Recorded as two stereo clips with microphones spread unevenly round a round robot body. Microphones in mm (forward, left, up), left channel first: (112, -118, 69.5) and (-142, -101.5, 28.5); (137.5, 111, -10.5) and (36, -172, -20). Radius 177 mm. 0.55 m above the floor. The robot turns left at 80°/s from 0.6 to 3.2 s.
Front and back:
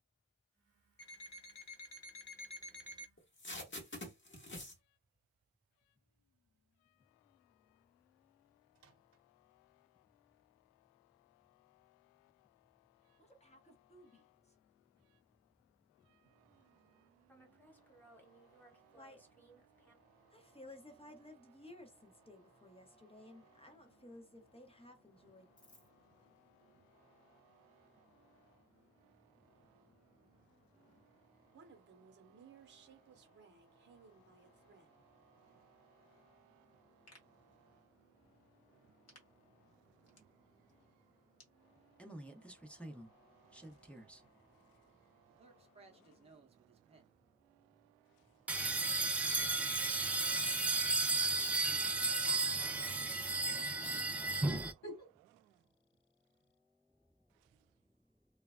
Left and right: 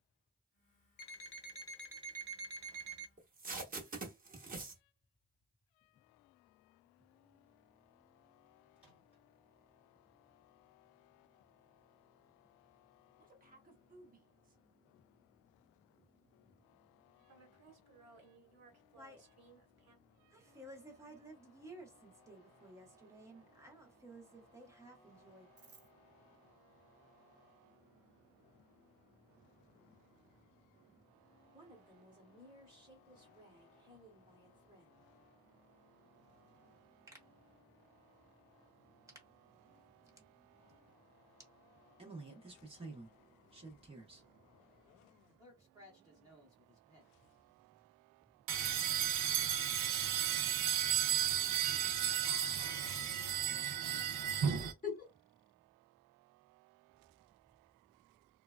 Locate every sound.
1.0 s an alarm clock: 45° left, 0.8 m; by 3.1 s 120° right, 0.8 m
3.2 s tape being pulled: 50° right, 1.0 m
8.8 s a microwave: 165° left, 0.8 m
13.2 s a woman speaking: 70° right, 0.8 m
17.3 s a woman speaking: 90° right, 1.5 m
19.0 s a woman speaking: 60° right, 0.6 m
25.6 s a dropped coin: 55° right, 1.2 m
31.5 s a woman speaking: straight behind, 0.9 m
37.1 s a pop: 30° right, 1.1 m
42.0 s a man speaking: 110° right, 0.6 m
45.3 s a man speaking: 175° right, 0.8 m
48.5 s a bell: 100° right, 0.5 m
54.8 s a giggle: 10° left, 1.0 m